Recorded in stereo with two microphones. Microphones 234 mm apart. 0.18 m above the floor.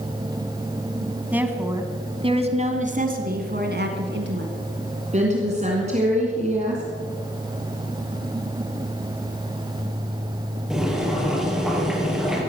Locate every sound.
1.3 s a woman speaking: 5° right (ahead or behind), 1.7 m; by 4.5 s 50° right (ahead or behind), 2.5 m
5.1 s a woman speaking: 30° right (ahead or behind), 2 m
10.7 s boiling: 5° right (ahead or behind), 5 m